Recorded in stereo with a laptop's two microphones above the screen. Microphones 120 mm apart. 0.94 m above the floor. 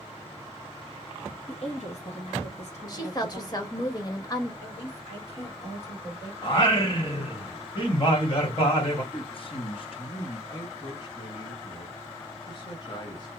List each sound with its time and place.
1.5 s a woman speaking: 70° left (ahead or behind), 0.9 m
2.9 s a woman speaking: 35° left (ahead or behind), 1.0 m
4.6 s a woman speaking: 60° left (ahead or behind), 1.7 m
6.4 s singing: 40° left (ahead or behind), 1.2 m
9.1 s a man speaking: 45° left (ahead or behind), 0.8 m
10.5 s a man speaking: 45° left (ahead or behind), 1.9 m